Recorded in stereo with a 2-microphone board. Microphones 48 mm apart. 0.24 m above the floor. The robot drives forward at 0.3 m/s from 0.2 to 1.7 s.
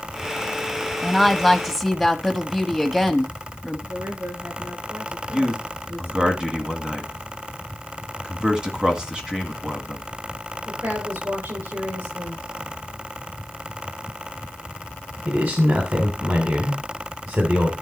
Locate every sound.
1.0 s a woman speaking: centre (ahead or behind), 1.0 m
3.9 s a woman speaking: 70° right (ahead or behind), 7.5 m
5.3 s a man speaking: 15° right (ahead or behind), 1.8 m
10.7 s a woman speaking: 75° right (ahead or behind), 6 m
15.2 s a man speaking: 45° right (ahead or behind), 1.9 m